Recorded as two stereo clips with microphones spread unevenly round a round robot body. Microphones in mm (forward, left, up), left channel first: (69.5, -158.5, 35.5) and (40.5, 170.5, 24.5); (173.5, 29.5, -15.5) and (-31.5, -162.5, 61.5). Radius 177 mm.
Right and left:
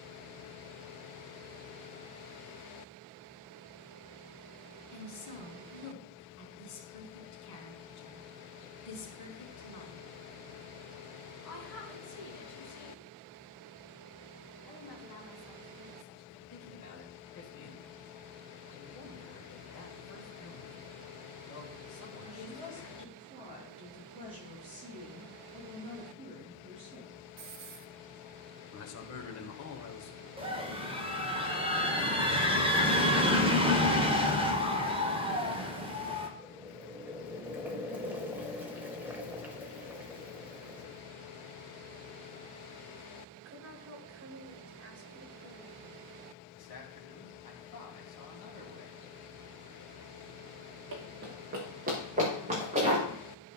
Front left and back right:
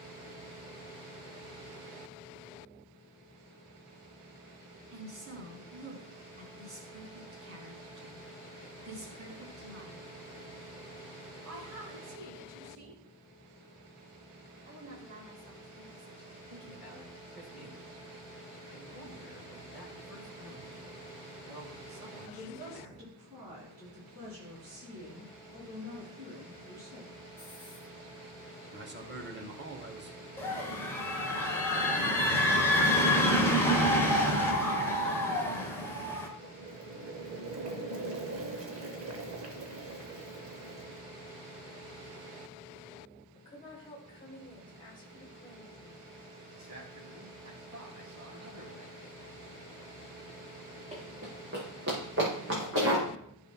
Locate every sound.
4.9 s a woman speaking: 95° right, 4 m
11.4 s a woman speaking: 125° right, 2.5 m
14.7 s a woman speaking: 140° right, 4 m
16.5 s a man speaking: 80° right, 1.8 m
22.2 s a woman speaking: 165° left, 4 m
27.4 s a hiss: 140° left, 0.5 m
28.7 s a man speaking: 85° right, 1.2 m
30.4 s a scream: 55° left, 1.4 m
36.4 s boiling: 175° left, 0.8 m
43.4 s a woman speaking: 90° left, 1.4 m
46.5 s a man speaking: 105° right, 3 m
50.9 s running footsteps: 155° left, 1.3 m; by 53.0 s 170° left, 3.5 m